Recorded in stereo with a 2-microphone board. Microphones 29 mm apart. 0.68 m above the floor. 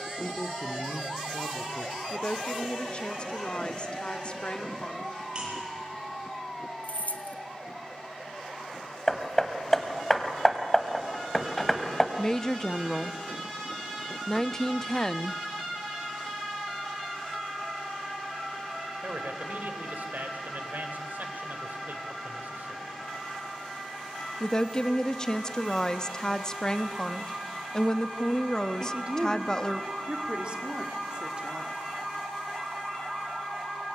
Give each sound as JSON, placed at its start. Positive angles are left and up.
{"t": 0.2, "sound": "a man speaking", "side_deg": 70, "distance_m": 1.4}
{"t": 2.1, "sound": "a woman speaking", "side_deg": 35, "distance_m": 1.2}
{"t": 5.3, "sound": "a buzzer", "side_deg": -30, "distance_m": 9.0}
{"t": 6.8, "sound": "keys jangling", "side_deg": 55, "distance_m": 1.0}
{"t": 9.1, "sound": "hammering", "side_deg": 10, "distance_m": 1.6}
{"t": 12.2, "sound": "a woman speaking", "side_deg": 20, "distance_m": 0.5}
{"t": 19.0, "sound": "a man speaking", "side_deg": -75, "distance_m": 2.5}
{"t": 24.4, "sound": "a woman speaking", "side_deg": 25, "distance_m": 0.8}
{"t": 28.8, "sound": "a woman speaking", "side_deg": -35, "distance_m": 2.0}